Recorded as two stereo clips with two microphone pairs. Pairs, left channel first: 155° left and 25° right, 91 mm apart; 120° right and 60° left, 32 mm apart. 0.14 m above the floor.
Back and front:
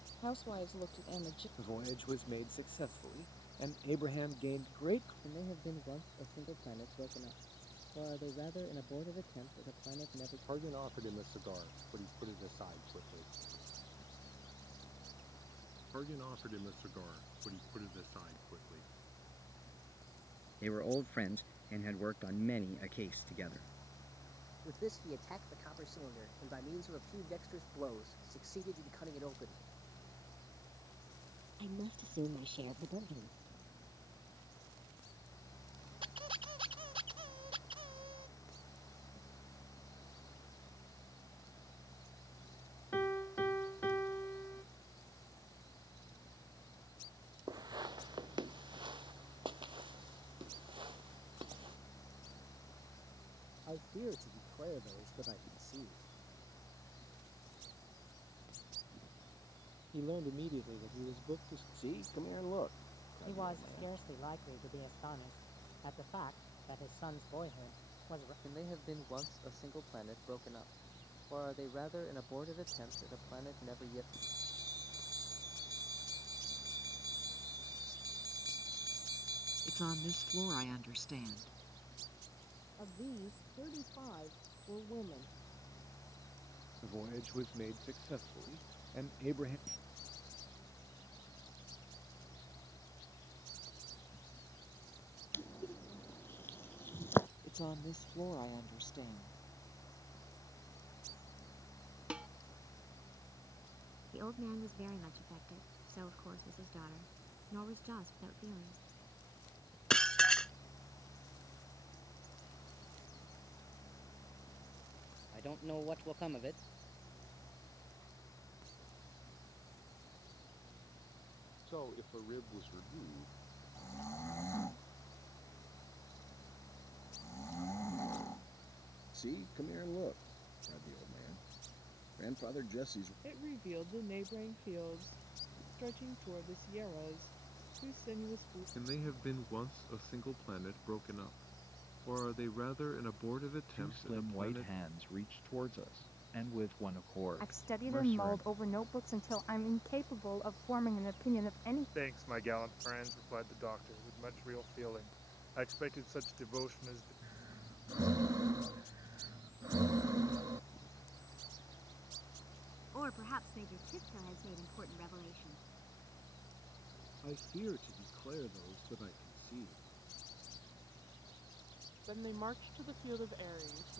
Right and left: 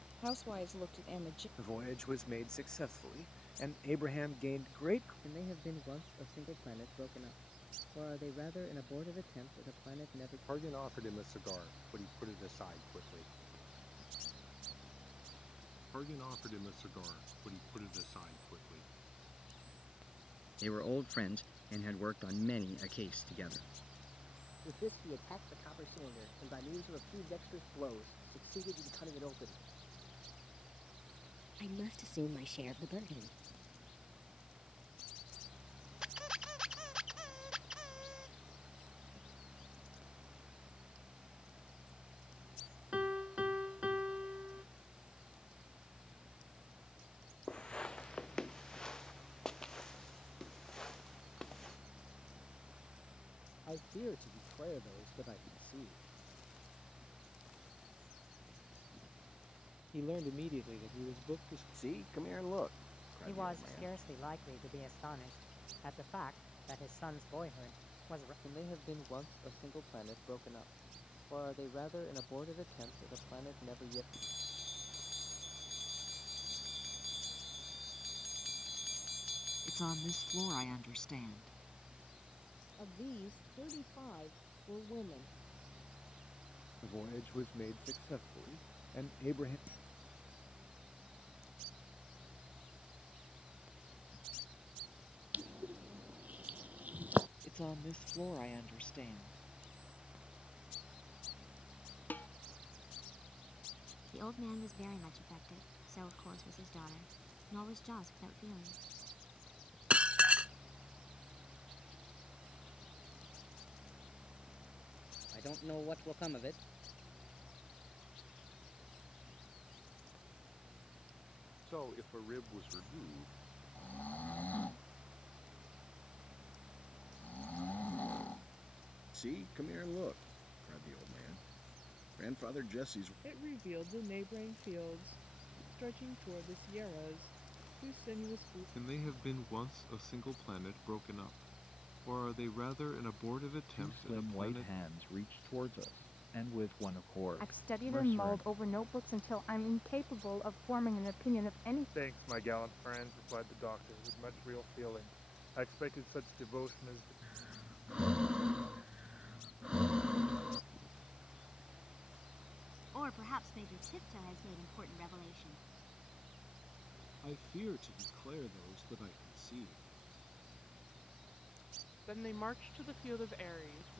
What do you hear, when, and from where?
0.2 s a woman speaking: 150° left
1.6 s a man speaking: 170° left
5.2 s a man speaking: 135° left
10.5 s a man speaking: 45° right
15.9 s a man speaking: 50° right
20.6 s a man speaking: 145° right
24.6 s a man speaking: 115° right
31.6 s a woman speaking: 20° right
36.0 s a squeak: 5° right
42.9 s a piano: 95° left
47.5 s footsteps: 70° right; by 51.8 s 50° right
53.7 s a man speaking: 80° right
59.9 s a man speaking: 5° right
61.7 s a man speaking: 165° left
63.2 s a man speaking: straight behind
68.4 s a man speaking: 115° right
74.1 s a bell: 25° right
79.7 s a woman speaking: 120° right
82.8 s a woman speaking: 145° right
86.8 s a man speaking: 110° right
89.7 s a camera shutter: 60° left
95.3 s crushing: 90° left
97.4 s a woman speaking: 170° right
102.1 s dishes clattering: 105° right
104.1 s a woman speaking: 55° right
109.9 s dishes clattering: 75° left
115.3 s a man speaking: 115° right
121.7 s a man speaking: 165° left
123.8 s snoring: 145° right
129.1 s a man speaking: 130° left
133.2 s a woman speaking: 40° left
138.8 s a man speaking: 160° right
143.7 s a man speaking: 130° right
147.4 s a woman speaking: 145° right
151.9 s a man speaking: 115° right
157.2 s breathing: 10° left
162.9 s a woman speaking: 155° left
167.2 s a man speaking: 130° left
172.1 s a woman speaking: 60° right